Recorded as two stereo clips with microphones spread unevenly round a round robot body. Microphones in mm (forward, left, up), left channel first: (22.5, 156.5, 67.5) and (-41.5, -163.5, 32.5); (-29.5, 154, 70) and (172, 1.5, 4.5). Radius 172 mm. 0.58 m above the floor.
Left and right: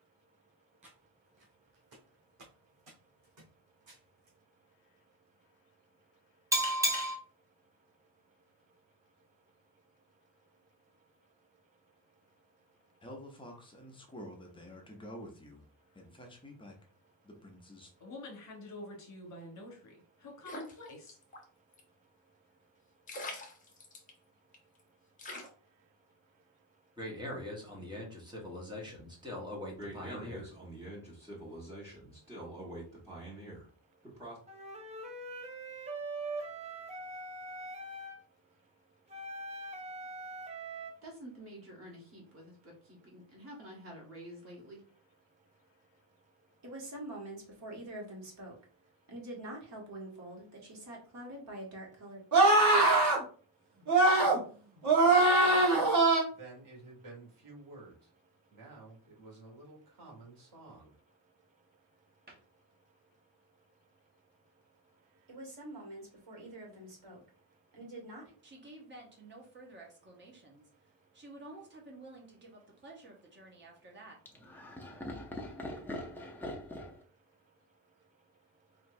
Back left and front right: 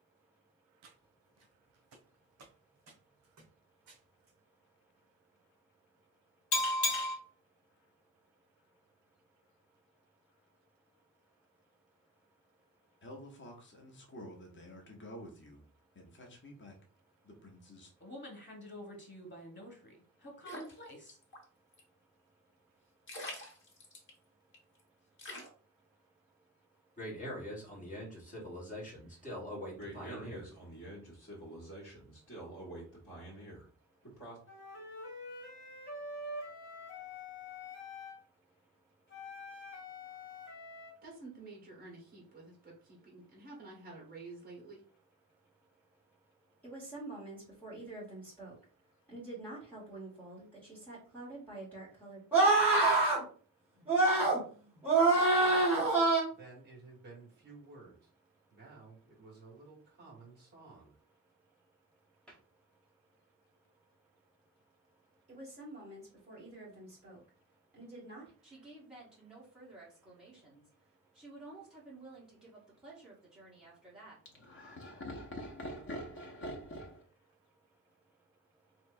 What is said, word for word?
Tell the fox and the squirrel that they are to go with you, and fetch me back the prince's... A woman handed over to you by a notary. How commonplace. Great areas on the edge of civilization still await Great the pioneer. Great areas on the edge of civilization still await the pioneer. The pro Doesn't the major earn a heap with his bookkeeping, and haven't I had a raise lately? It was some moments before either of them spoke, and it did not help Wingfold that she sat clouded by a dark-colored... Ah! Ah! Ah! Then it had been few words. Now it was a little common song. It was some moments before either of them spoke, and it did not... She gave vent to no further exclamations. She would almost have been willing to give up the pleasure of the journey after that.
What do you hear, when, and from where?
0.8 s footsteps: 30° right, 1.4 m; by 4.4 s 80° right, 3 m
6.5 s a bell: straight behind, 1.0 m
13.0 s a man speaking: 150° left, 0.8 m
18.0 s a woman speaking: 95° left, 1.5 m
20.4 s a splash: 135° left, 1.1 m
27.0 s a man speaking: 155° right, 1.3 m
29.8 s a man speaking: 175° right, 1.5 m
34.5 s a flute: 165° right, 0.6 m
41.0 s a woman speaking: 70° right, 1.5 m
46.6 s a woman speaking: 125° right, 1.5 m
52.3 s a scream: 110° right, 1.5 m
56.3 s a man speaking: 85° right, 1.9 m
62.3 s a cupboard door: 110° right, 0.9 m
65.3 s a woman speaking: 100° right, 2 m
68.4 s a woman speaking: 105° right, 1.3 m
74.2 s laughter: 170° left, 0.6 m